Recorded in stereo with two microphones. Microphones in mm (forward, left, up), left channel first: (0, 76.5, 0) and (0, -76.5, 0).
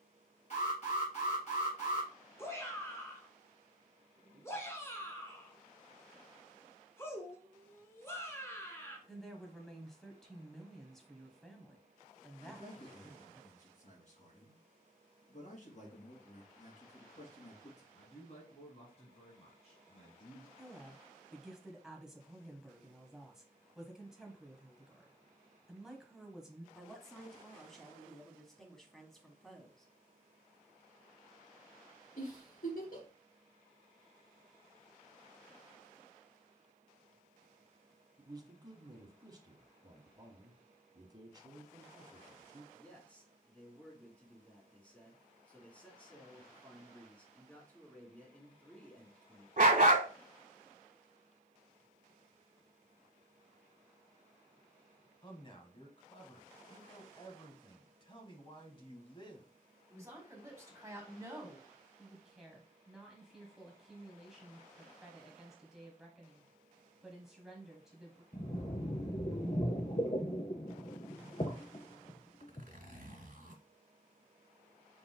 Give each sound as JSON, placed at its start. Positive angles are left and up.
{"t": 0.5, "sound": "an alarm", "side_deg": 45, "distance_m": 3.0}
{"t": 2.4, "sound": "a shout", "side_deg": 20, "distance_m": 1.7}
{"t": 9.1, "sound": "a woman speaking", "side_deg": 0, "distance_m": 1.0}
{"t": 12.4, "sound": "a man speaking", "side_deg": 55, "distance_m": 2.5}
{"t": 17.9, "sound": "a man speaking", "side_deg": 45, "distance_m": 1.9}
{"t": 20.6, "sound": "a woman speaking", "side_deg": -5, "distance_m": 1.1}
{"t": 26.8, "sound": "a woman speaking", "side_deg": 5, "distance_m": 1.3}
{"t": 32.2, "sound": "a giggle", "side_deg": 65, "distance_m": 2.5}
{"t": 38.2, "sound": "a man speaking", "side_deg": -30, "distance_m": 1.2}
{"t": 42.7, "sound": "a man speaking", "side_deg": 10, "distance_m": 2.5}
{"t": 49.6, "sound": "a dog barking", "side_deg": -60, "distance_m": 0.7}
{"t": 55.2, "sound": "a man speaking", "side_deg": 35, "distance_m": 1.3}
{"t": 59.9, "sound": "a woman speaking", "side_deg": -20, "distance_m": 1.8}
{"t": 62.0, "sound": "a woman speaking", "side_deg": -5, "distance_m": 1.0}
{"t": 68.3, "sound": "a splash", "side_deg": 45, "distance_m": 0.8}
{"t": 72.4, "sound": "a zipper", "side_deg": -60, "distance_m": 2.0}